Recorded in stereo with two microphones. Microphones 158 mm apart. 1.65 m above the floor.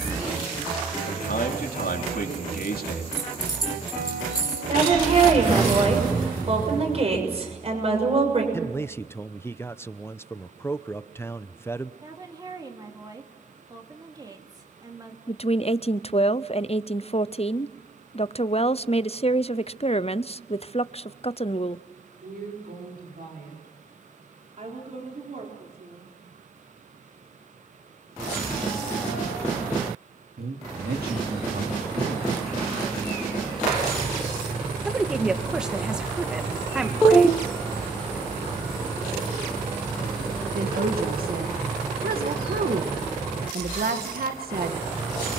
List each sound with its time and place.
1.1 s a man speaking: 70° left (ahead or behind), 3 m
3.1 s keys jangling: 25° left (ahead or behind), 3 m
4.7 s a woman speaking: 40° right (ahead or behind), 6.5 m
8.5 s a man speaking: 15° left (ahead or behind), 0.7 m
12.0 s a woman speaking: 25° right (ahead or behind), 2.5 m
15.3 s a woman speaking: 40° left (ahead or behind), 0.5 m
22.2 s a woman speaking: 80° right, 6 m
24.5 s a woman speaking: 50° right (ahead or behind), 3.5 m
30.4 s a man speaking: 75° right (ahead or behind), 2.5 m
34.9 s a woman speaking: 5° right (ahead or behind), 1.6 m
40.5 s a woman speaking: 70° right (ahead or behind), 1.5 m